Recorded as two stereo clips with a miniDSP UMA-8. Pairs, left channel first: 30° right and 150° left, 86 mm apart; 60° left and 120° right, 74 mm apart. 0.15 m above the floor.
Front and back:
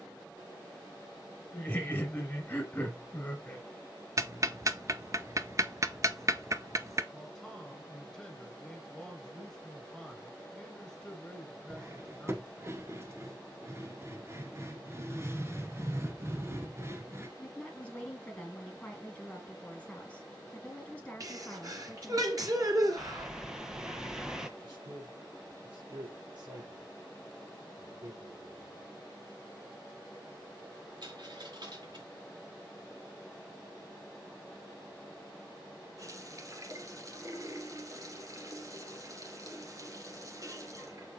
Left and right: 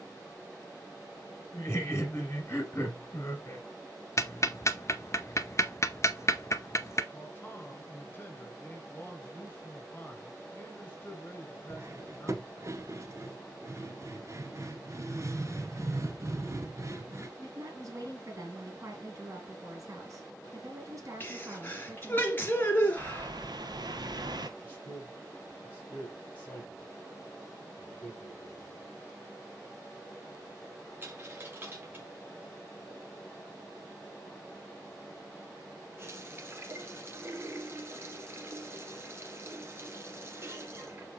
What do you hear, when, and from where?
1.5 s laughter: 35° left, 1.3 m
4.2 s ticking: 105° left, 0.6 m
7.1 s a man speaking: 50° left, 1.6 m
11.7 s cutlery clinking: 160° right, 1.1 m
17.4 s a woman speaking: 105° right, 2.5 m
21.2 s a sneeze: 120° left, 2 m
23.0 s a bird: 125° right, 1.0 m
24.6 s a man speaking: 125° left, 4.5 m
31.0 s a dropped coin: straight behind, 1.6 m
36.0 s a running tap: 170° right, 1.7 m